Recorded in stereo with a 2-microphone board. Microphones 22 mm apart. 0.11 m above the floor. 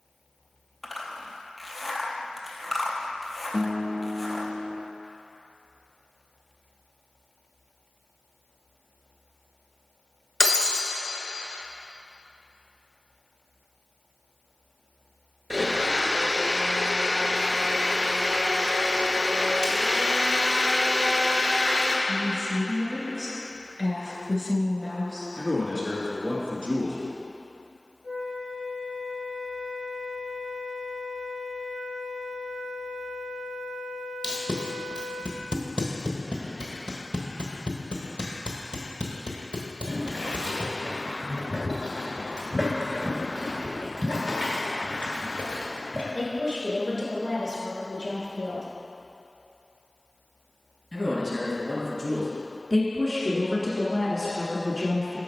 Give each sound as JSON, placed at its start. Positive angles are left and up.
{"t": 0.8, "sound": "a zipper", "side_deg": -5, "distance_m": 0.7}
{"t": 3.5, "sound": "a guitar", "side_deg": -55, "distance_m": 0.9}
{"t": 10.4, "sound": "breaking glass", "side_deg": 25, "distance_m": 1.1}
{"t": 15.5, "sound": "a blender", "side_deg": -30, "distance_m": 1.0}
{"t": 22.1, "sound": "a woman speaking", "side_deg": 15, "distance_m": 1.3}
{"t": 25.4, "sound": "a man speaking", "side_deg": -30, "distance_m": 1.6}
{"t": 28.0, "sound": "a flute", "side_deg": -55, "distance_m": 1.6}
{"t": 34.2, "sound": "tape being pulled", "side_deg": -60, "distance_m": 1.3}
{"t": 39.9, "sound": "boiling", "side_deg": -35, "distance_m": 1.8}
{"t": 46.1, "sound": "a woman speaking", "side_deg": -35, "distance_m": 1.6}
{"t": 50.9, "sound": "a man speaking", "side_deg": 10, "distance_m": 1.9}
{"t": 52.7, "sound": "a woman speaking", "side_deg": 25, "distance_m": 1.6}